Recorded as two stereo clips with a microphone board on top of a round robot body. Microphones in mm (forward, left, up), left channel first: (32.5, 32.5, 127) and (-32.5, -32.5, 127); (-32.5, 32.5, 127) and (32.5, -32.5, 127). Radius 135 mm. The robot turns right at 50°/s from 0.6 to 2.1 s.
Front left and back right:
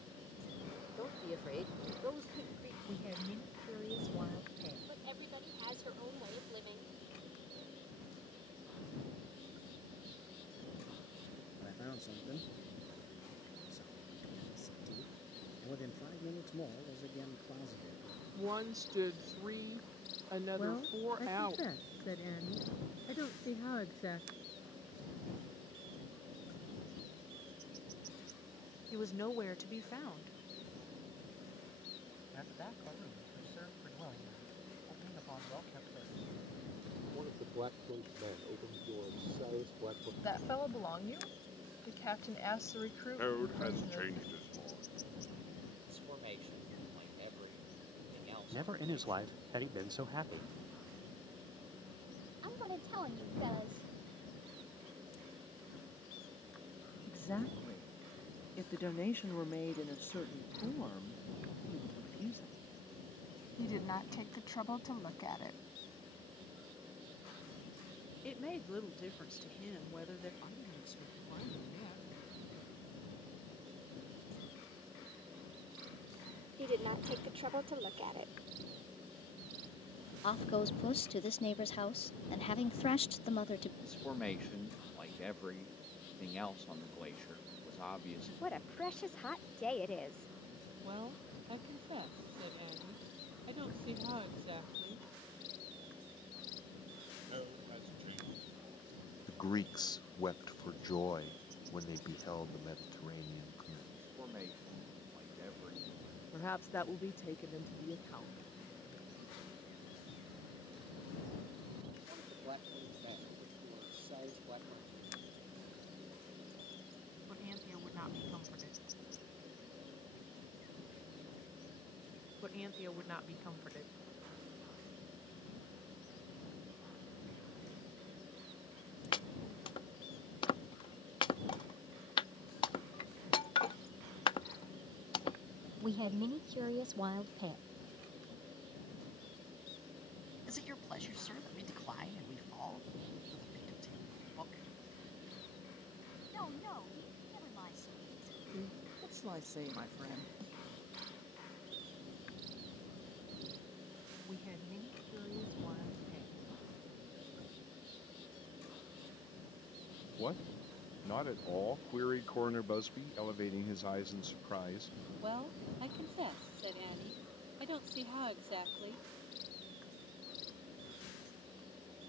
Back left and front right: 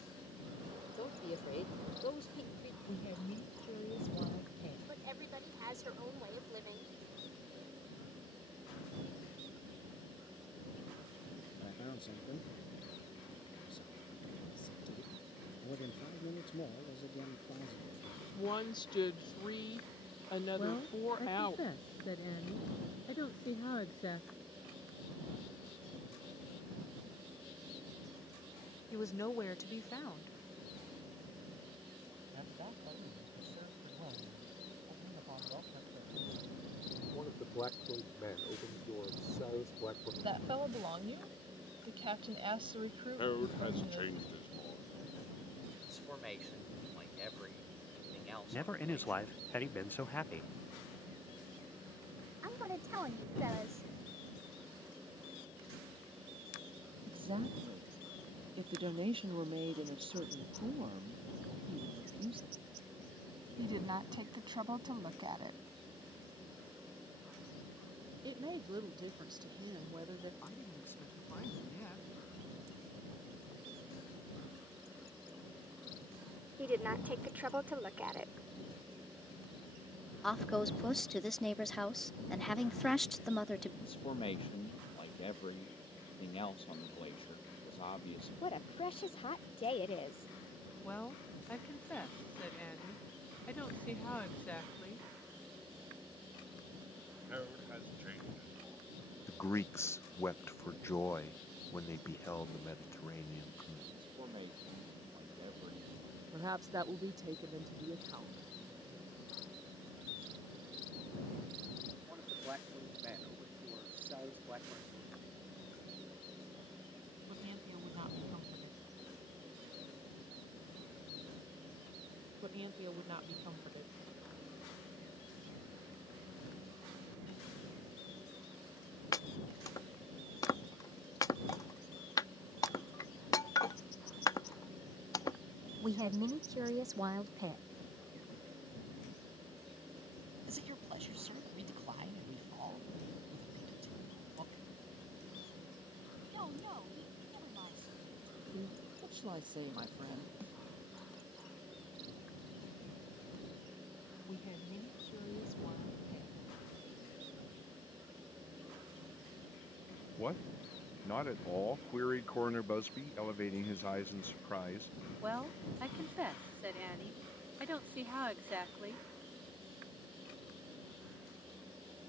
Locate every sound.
1.0 s a woman speaking: 100° left; by 2.7 s 160° left
2.8 s a woman speaking: 135° left
4.9 s a woman speaking: 100° right
11.6 s a man speaking: 100° left
18.4 s a woman speaking: 175° left
20.6 s a woman speaking: 95° left
28.9 s a woman speaking: 90° left
32.3 s a man speaking: 30° right
37.1 s a man speaking: 165° right
40.2 s a woman speaking: 15° right
43.2 s a man speaking: 110° left
45.9 s a man speaking: 135° right
48.5 s a man speaking: 160° right
52.4 s a woman speaking: 105° right
57.1 s a woman speaking: 20° right
63.6 s a woman speaking: 5° right
68.2 s a woman speaking: 30° right
70.4 s a man speaking: 65° left
76.6 s a woman speaking: 120° right
80.2 s a woman speaking: 50° left
83.8 s a man speaking: 125° left
88.4 s a woman speaking: 125° left
90.8 s a woman speaking: 150° right
97.3 s a man speaking: 120° right
99.3 s a man speaking: 80° left
103.9 s a man speaking: 70° right
106.3 s a woman speaking: 10° right
112.1 s a man speaking: 115° right
117.3 s a woman speaking: 65° right
122.4 s a woman speaking: 50° right
129.1 s chopping: 80° left
135.8 s a woman speaking: 95° right
140.5 s a man speaking: 40° right
146.3 s a woman speaking: 15° right
148.5 s a woman speaking: 80° right
150.4 s a snare drum: 115° right
154.2 s a woman speaking: 150° left
160.2 s a man speaking: 70° left
165.2 s a woman speaking: 115° right